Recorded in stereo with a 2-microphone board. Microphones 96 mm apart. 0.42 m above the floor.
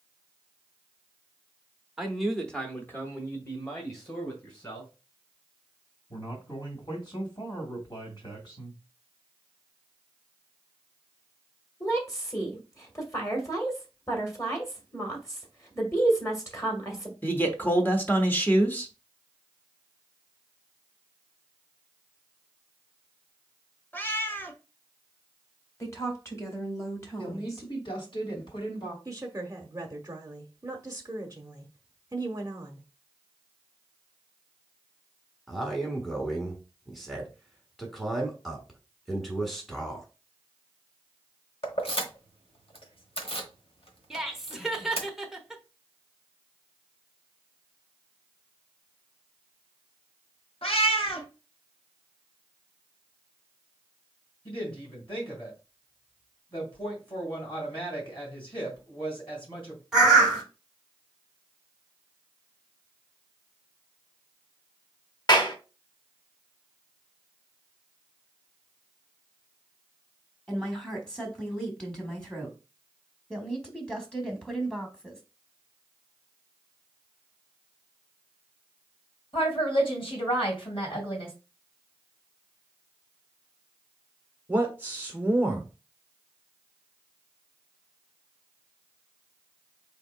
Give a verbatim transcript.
I knew the time would come when you'd be mighty sore with yourself. "We're not going quite so far," replied Jackson. Let's see. The fireflies, butterflies, moths. The bees must come, I suppose. Did he get coal dust on his shoes? They talked together in low tones. They'll need to be dusted and put in boxes. He shook her head rather dryly, not discouragingly, and he went on. "I am going," he said, "to climb up into a star." Yes! He didn't even think of it. The point four one automatic at his hip was as much a... And my heart suddenly leaped into my throat. They'll need to be dusted and put in boxes. Part of her religion she derived from that ugliness. What swarm?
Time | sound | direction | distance
2.0 | a man speaking | 5° right (ahead or behind) | 1.0 m
6.1 | a man speaking | 50° left (ahead or behind) | 1.9 m
11.8 | a woman speaking | 30° left (ahead or behind) | 1.4 m
17.2 | a man speaking | 20° left (ahead or behind) | 0.8 m
23.9 | a cat meowing | 20° left (ahead or behind) | 0.6 m
25.8 | a woman speaking | 30° left (ahead or behind) | 1.6 m
27.2 | a woman speaking | 55° left (ahead or behind) | 2 m
29.1 | a woman speaking | 30° right (ahead or behind) | 0.8 m
35.5 | a man speaking | centre (ahead or behind) | 1.4 m
41.6 | keys jangling | 70° left (ahead or behind) | 1.1 m
44.1 | laughter | 5° right (ahead or behind) | 1.0 m
50.6 | a cat meowing | 75° left (ahead or behind) | 1.7 m
54.5 | a woman speaking | 55° left (ahead or behind) | 2.5 m
59.9 | a bird | centre (ahead or behind) | 1.7 m
65.3 | a clap | 45° left (ahead or behind) | 0.8 m
70.5 | a woman speaking | 10° left (ahead or behind) | 1.4 m
73.3 | a woman speaking | 10° left (ahead or behind) | 1.1 m
79.3 | a woman speaking | 65° left (ahead or behind) | 2.5 m
84.5 | a man speaking | 20° right (ahead or behind) | 1.5 m